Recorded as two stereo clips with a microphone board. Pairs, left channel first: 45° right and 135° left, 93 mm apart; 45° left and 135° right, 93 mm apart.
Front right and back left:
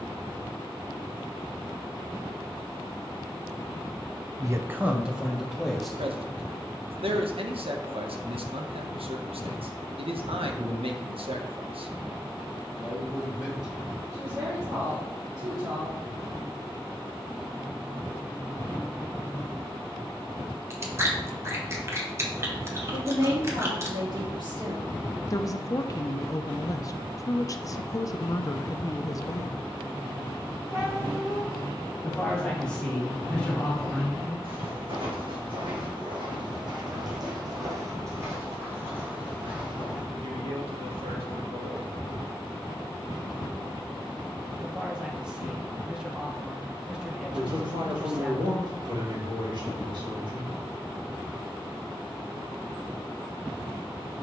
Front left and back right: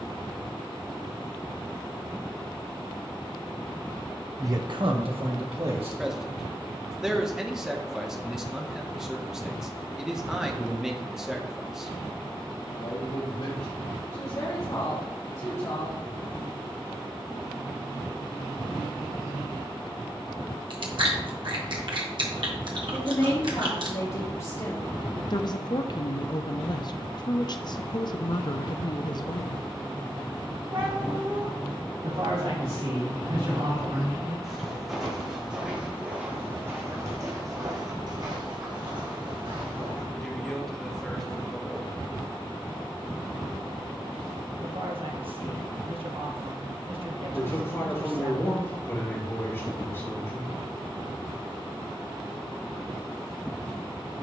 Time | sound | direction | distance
4.4 | a man speaking | 175° left | 0.7 m
6.0 | a man speaking | 140° left | 1.3 m
12.7 | a man speaking | 55° left | 4 m
14.1 | a woman speaking | 95° left | 3 m
20.7 | chewing | 165° right | 1.5 m
22.9 | a woman speaking | 100° left | 4.5 m
25.3 | a woman speaking | 5° left | 0.8 m
30.7 | a cat meowing | 170° right | 3 m
32.0 | a man speaking | 125° right | 3 m
34.4 | footsteps | 135° left | 3.5 m
40.1 | a man speaking | 130° left | 1.8 m
44.6 | a man speaking | 145° right | 1.7 m
47.3 | a man speaking | 110° left | 4 m